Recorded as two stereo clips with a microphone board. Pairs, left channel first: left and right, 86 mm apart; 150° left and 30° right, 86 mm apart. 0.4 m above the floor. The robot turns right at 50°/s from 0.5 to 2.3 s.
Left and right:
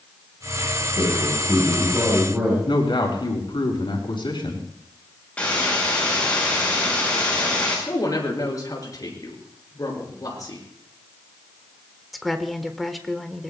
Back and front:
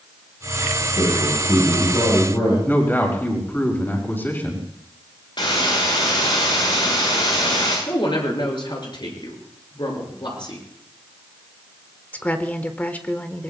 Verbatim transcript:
If they prove that he was, well, no doubt he will prove an acquisition. No one ever knows how to take you, grumbled Lassie. Scrubby underbrush grew on either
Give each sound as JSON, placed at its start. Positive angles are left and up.
{"t": 1.0, "sound": "a man speaking", "azimuth_deg": 125, "distance_m": 7.5}
{"t": 2.6, "sound": "a man speaking", "azimuth_deg": 85, "distance_m": 4.5}
{"t": 5.4, "sound": "a hiss", "azimuth_deg": 165, "distance_m": 6.5}
{"t": 7.9, "sound": "a woman speaking", "azimuth_deg": 130, "distance_m": 5.5}
{"t": 12.1, "sound": "a woman speaking", "azimuth_deg": 180, "distance_m": 1.2}